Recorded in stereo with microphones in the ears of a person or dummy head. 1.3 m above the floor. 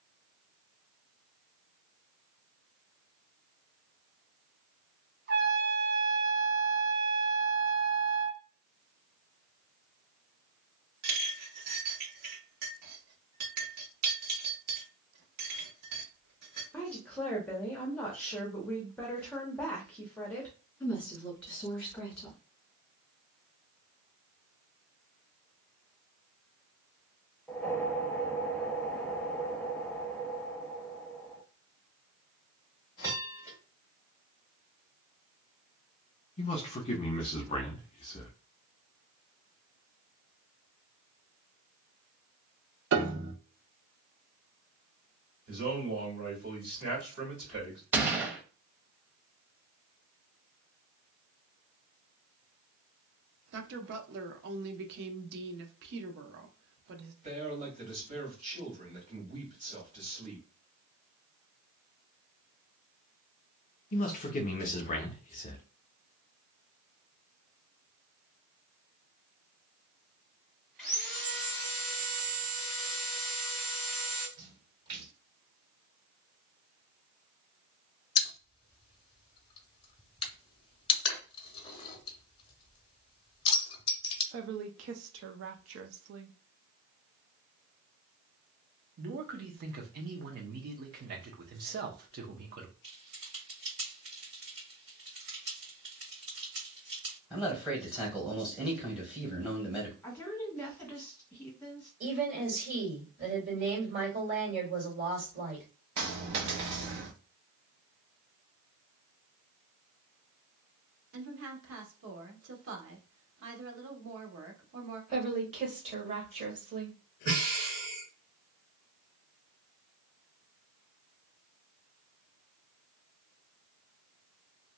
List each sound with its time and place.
5.3 s a trumpet: 55° right (ahead or behind), 0.8 m
11.0 s a clink: 65° right (ahead or behind), 1.3 m
16.7 s a woman speaking: 10° left (ahead or behind), 0.7 m
20.8 s a woman speaking: 10° left (ahead or behind), 1.7 m
27.5 s a whoosh: centre (ahead or behind), 0.6 m
33.0 s a bell: 15° right (ahead or behind), 1.8 m
36.4 s a man speaking: 35° left (ahead or behind), 0.9 m
42.9 s a piano: 80° right, 0.9 m
45.5 s a man speaking: 45° right (ahead or behind), 2 m
47.9 s a gunshot: 20° right (ahead or behind), 0.8 m
53.5 s a woman speaking: 65° right (ahead or behind), 0.7 m
57.2 s a man speaking: 40° right (ahead or behind), 1.8 m
63.9 s a man speaking: 40° left (ahead or behind), 0.8 m
70.8 s sawing: centre (ahead or behind), 1.0 m
74.4 s a splash: 60° right (ahead or behind), 1.8 m
78.2 s a pop: 25° left (ahead or behind), 0.7 m
84.3 s a woman speaking: 65° right (ahead or behind), 0.6 m
89.0 s a man speaking: 55° right (ahead or behind), 0.8 m
92.8 s typing on a keyboard: 40° right (ahead or behind), 2.5 m
97.3 s a man speaking: 5° right (ahead or behind), 1.8 m
100.0 s a woman speaking: 10° left (ahead or behind), 1.4 m
102.0 s a woman speaking: 50° right (ahead or behind), 2 m
106.0 s a dropped coin: 35° right (ahead or behind), 0.6 m
111.1 s a woman speaking: 75° right (ahead or behind), 1.1 m
115.1 s a woman speaking: 40° right (ahead or behind), 1.2 m
117.2 s breathing: 55° right (ahead or behind), 1.8 m